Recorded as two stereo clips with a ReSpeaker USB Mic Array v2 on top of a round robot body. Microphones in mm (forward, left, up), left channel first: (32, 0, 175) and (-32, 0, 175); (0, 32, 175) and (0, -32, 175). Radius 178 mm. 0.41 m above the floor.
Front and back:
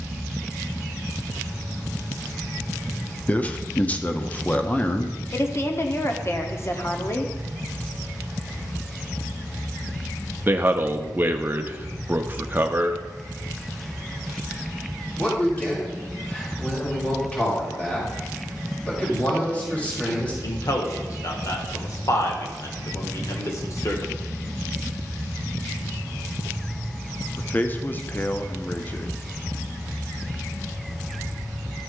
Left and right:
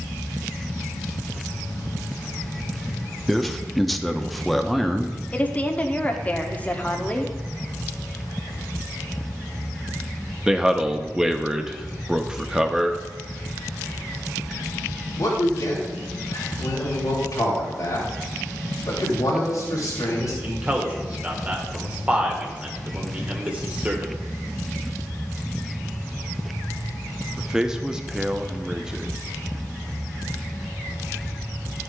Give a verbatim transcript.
If, instead of a flat iron... It is the end of your affair, he said haughtily. They huddled, wavered, broke for cover. What weekend? Well, we won't talk of that. But could one of us restrain us? Intelligence about that from a spy we planted among the embassy servants. Her face was pale and rigid.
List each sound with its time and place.
3.3 s a man speaking: straight ahead, 1.0 m
5.3 s a woman speaking: 30° left, 1.4 m
10.5 s a man speaking: 160° right, 0.8 m
15.2 s a man speaking: 70° left, 3.5 m
20.4 s a man speaking: 25° right, 2 m
27.4 s a man speaking: 20° right, 0.9 m